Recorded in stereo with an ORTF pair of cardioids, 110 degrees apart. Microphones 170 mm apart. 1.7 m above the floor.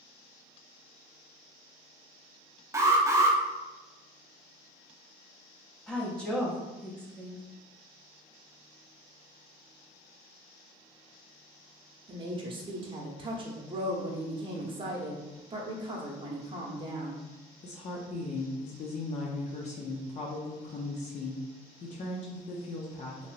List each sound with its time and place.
2.7 s an alarm: 15° right, 0.7 m
5.9 s a woman speaking: 5° left, 0.7 m
12.1 s a woman speaking: 30° right, 0.9 m
17.6 s a woman speaking: 40° left, 0.6 m